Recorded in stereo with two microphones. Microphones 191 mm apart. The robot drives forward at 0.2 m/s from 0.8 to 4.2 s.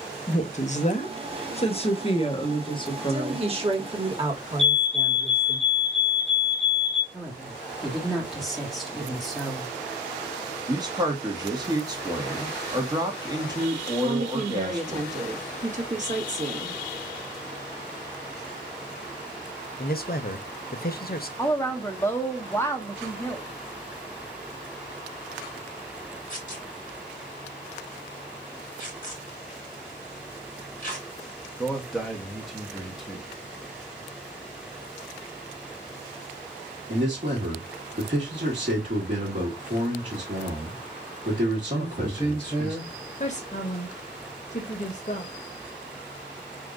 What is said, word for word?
What is that? Said Sophia, a little surprised. He shrank from the outcrying scandalously. However, he did not desist even so. These cartridges, he explained, are dropped into oil or gas. He became very attentive. He took me sightseeing. In this weather, the fishes are all around were low, wild-looking hills. Goethe died in eighteen thirty-two. In this weather, the fishes are said to have been about four inches long, but there are some questions. First, um, to produce stuff.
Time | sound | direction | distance
0.3 | a woman speaking | 40° left (ahead or behind) | 0.7 m
3.1 | a woman speaking | 35° right (ahead or behind) | 1.3 m
4.6 | a fire alarm | centre (ahead or behind) | 1.5 m
7.1 | a woman speaking | centre (ahead or behind) | 1.5 m
10.7 | a man speaking | 20° right (ahead or behind) | 1.3 m
14.0 | a woman speaking | 40° right (ahead or behind) | 1.3 m
19.8 | a man speaking | 55° left (ahead or behind) | 0.6 m
21.4 | a woman speaking | 15° left (ahead or behind) | 0.7 m
26.3 | tearing paper | 45° left (ahead or behind) | 2 m
31.6 | a man speaking | centre (ahead or behind) | 1.0 m
36.9 | a man speaking | 45° right (ahead or behind) | 1.6 m
41.8 | a man speaking | 30° left (ahead or behind) | 2.5 m
43.2 | a woman speaking | 40° left (ahead or behind) | 0.7 m